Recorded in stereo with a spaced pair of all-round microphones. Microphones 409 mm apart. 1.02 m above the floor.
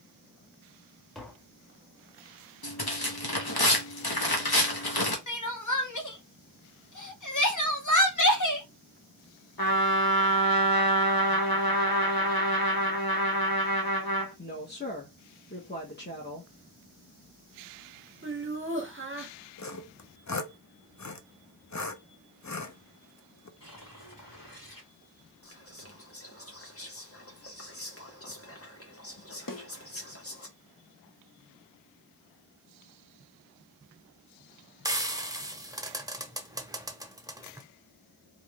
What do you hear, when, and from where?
1.1 s tapping: centre (ahead or behind), 1.2 m
2.6 s tearing paper: 60° left (ahead or behind), 1.3 m
5.3 s crying: 45° left (ahead or behind), 1.0 m
9.6 s a trumpet: 55° left (ahead or behind), 1.1 m
14.4 s a woman speaking: 25° left (ahead or behind), 1.2 m
18.2 s laughter: 30° right (ahead or behind), 1.3 m
19.6 s sawing: 40° left (ahead or behind), 0.6 m
23.6 s a whoosh: 75° left (ahead or behind), 3 m
25.4 s whispering: 35° left (ahead or behind), 0.8 m
29.5 s a snare drum: 50° left (ahead or behind), 0.9 m
34.9 s frying: 10° right (ahead or behind), 0.8 m